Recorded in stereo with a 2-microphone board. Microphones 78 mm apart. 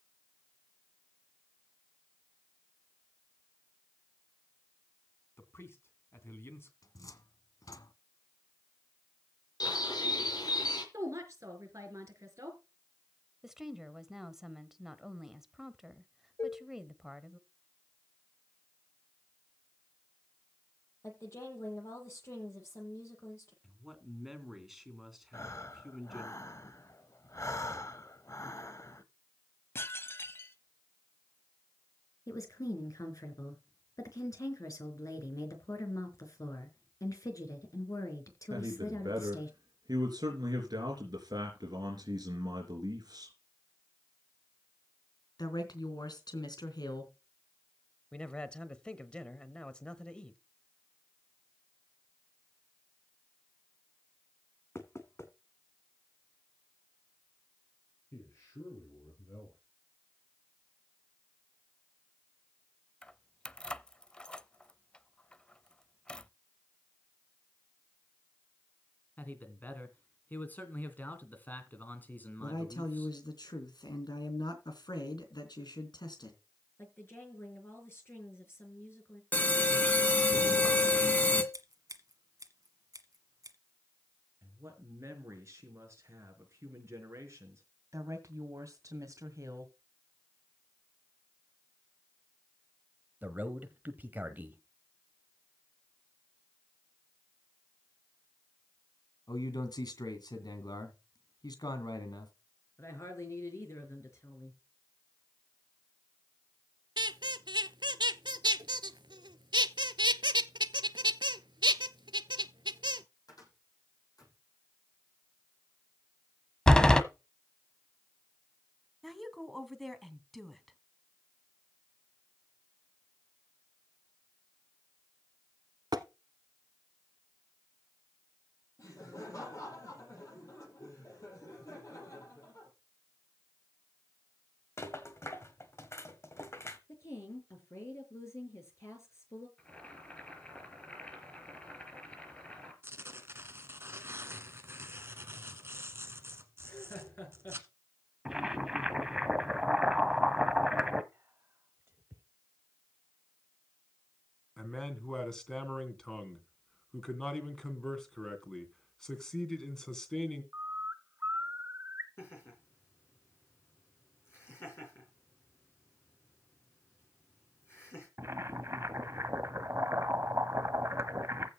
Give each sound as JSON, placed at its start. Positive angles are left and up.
{"t": 5.4, "sound": "a man speaking", "side_deg": 30, "distance_m": 2.5}
{"t": 6.8, "sound": "a cupboard door", "side_deg": 50, "distance_m": 1.6}
{"t": 9.6, "sound": "a bird", "side_deg": 60, "distance_m": 5.5}
{"t": 10.9, "sound": "a woman speaking", "side_deg": -40, "distance_m": 4.5}
{"t": 13.4, "sound": "a woman speaking", "side_deg": -5, "distance_m": 0.9}
{"t": 16.4, "sound": "dishes clattering", "side_deg": 40, "distance_m": 0.7}
{"t": 21.0, "sound": "a woman speaking", "side_deg": 35, "distance_m": 7.5}
{"t": 23.6, "sound": "a man speaking", "side_deg": -5, "distance_m": 3.5}
{"t": 25.3, "sound": "breathing", "side_deg": 40, "distance_m": 0.7}
{"t": 29.8, "sound": "dishes clattering", "side_deg": 30, "distance_m": 1.0}
{"t": 32.3, "sound": "a woman speaking", "side_deg": 45, "distance_m": 4.0}
{"t": 38.5, "sound": "a man speaking", "side_deg": -60, "distance_m": 3.5}
{"t": 45.4, "sound": "a woman speaking", "side_deg": 60, "distance_m": 3.5}
{"t": 48.1, "sound": "a man speaking", "side_deg": 10, "distance_m": 1.2}
{"t": 54.8, "sound": "knocking", "side_deg": 35, "distance_m": 2.0}
{"t": 58.1, "sound": "a man speaking", "side_deg": 40, "distance_m": 5.0}
{"t": 63.0, "sound": "keys jangling", "side_deg": 10, "distance_m": 0.6}
{"t": 69.2, "sound": "a man speaking", "side_deg": 25, "distance_m": 2.5}
{"t": 72.4, "sound": "a man speaking", "side_deg": 65, "distance_m": 3.5}
{"t": 76.8, "sound": "a woman speaking", "side_deg": 30, "distance_m": 5.5}
{"t": 79.3, "sound": "an alarm", "side_deg": 20, "distance_m": 1.9}
{"t": 81.5, "sound": "scissors", "side_deg": -45, "distance_m": 1.7}
{"t": 84.4, "sound": "a man speaking", "side_deg": -40, "distance_m": 5.0}
{"t": 87.9, "sound": "a woman speaking", "side_deg": -45, "distance_m": 2.0}
{"t": 93.2, "sound": "a man speaking", "side_deg": -25, "distance_m": 1.2}
{"t": 99.3, "sound": "a man speaking", "side_deg": 60, "distance_m": 2.5}
{"t": 102.8, "sound": "a woman speaking", "side_deg": 40, "distance_m": 4.5}
{"t": 107.0, "sound": "a squeak", "side_deg": -75, "distance_m": 0.6}
{"t": 113.3, "sound": "a cupboard door", "side_deg": 50, "distance_m": 7.5}
{"t": 116.7, "sound": "a door slam", "side_deg": 10, "distance_m": 1.2}
{"t": 119.0, "sound": "a woman speaking", "side_deg": 0, "distance_m": 2.0}
{"t": 125.9, "sound": "tapping", "side_deg": -65, "distance_m": 1.0}
{"t": 128.8, "sound": "laughter", "side_deg": 45, "distance_m": 7.0}
{"t": 134.8, "sound": "a rattle", "side_deg": 35, "distance_m": 1.8}
{"t": 136.9, "sound": "a woman speaking", "side_deg": 40, "distance_m": 4.5}
{"t": 139.6, "sound": "boiling", "side_deg": 15, "distance_m": 4.0}
{"t": 142.8, "sound": "tearing paper", "side_deg": -30, "distance_m": 1.4}
{"t": 146.6, "sound": "laughter", "side_deg": 30, "distance_m": 5.0}
{"t": 148.2, "sound": "boiling", "side_deg": -10, "distance_m": 1.0}
{"t": 151.1, "sound": "whispering", "side_deg": -35, "distance_m": 1.0}
{"t": 154.6, "sound": "a man speaking", "side_deg": 5, "distance_m": 3.0}
{"t": 160.5, "sound": "a bird", "side_deg": -30, "distance_m": 1.2}
{"t": 162.2, "sound": "laughter", "side_deg": 35, "distance_m": 4.0}
{"t": 168.2, "sound": "boiling", "side_deg": -35, "distance_m": 1.0}